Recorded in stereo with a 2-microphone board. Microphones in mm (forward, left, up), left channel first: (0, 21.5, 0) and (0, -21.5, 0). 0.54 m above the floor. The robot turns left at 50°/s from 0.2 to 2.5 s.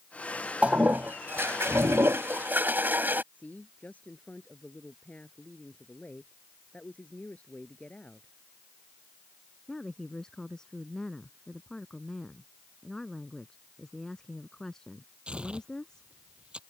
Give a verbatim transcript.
See, just in front of the little path leading to the lake, that was his nearest way to get out. Now the Hebrews call this food manna, with the particle man. In our language, is the asking of a question. What is this?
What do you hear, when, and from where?
0.6 s a toilet flushing: 35° right (ahead or behind); by 3.2 s 55° right (ahead or behind)
3.3 s a woman speaking: 35° left (ahead or behind)
9.7 s a woman speaking: 15° left (ahead or behind)
15.3 s tearing paper: 25° right (ahead or behind)